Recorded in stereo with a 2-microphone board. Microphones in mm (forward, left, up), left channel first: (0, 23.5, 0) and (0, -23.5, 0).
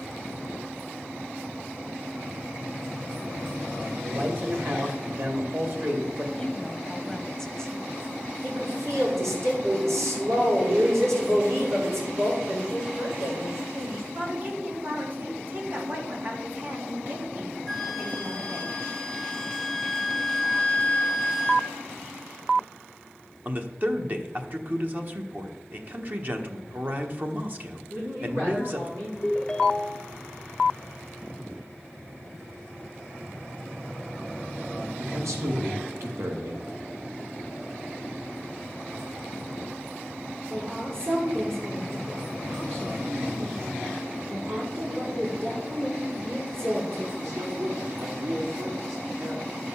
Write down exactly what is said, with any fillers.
White and hair down all through the body. He could feel distinctly the slow, irresistible heave of its bulk and his birthday. Father, give me a flower too. Take that white one out of his hand and give it to me. On the third day after Kutuzov's report, a country gentleman arrived from Moscow and knew himself. Smoothly to Berlin. There are some things in life and after what the definitely observed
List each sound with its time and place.
4.0 s a man speaking: 50° right (ahead or behind), 2.5 m
6.3 s a woman speaking: 10° left (ahead or behind), 0.9 m
8.4 s a woman speaking: 80° right, 4.5 m
12.7 s a woman speaking: 75° right (ahead or behind), 3.5 m
14.2 s a woman speaking: 45° right (ahead or behind), 2.5 m
17.7 s a flute: centre (ahead or behind), 1.5 m
23.4 s a man speaking: 40° right (ahead or behind), 1.2 m
27.9 s a woman speaking: 60° right (ahead or behind), 4 m
29.2 s a ringtone: 10° left (ahead or behind), 0.9 m
35.0 s a man speaking: 75° right (ahead or behind), 2 m
40.5 s a woman speaking: 65° right (ahead or behind), 5 m
47.2 s a man speaking: 65° right (ahead or behind), 3.5 m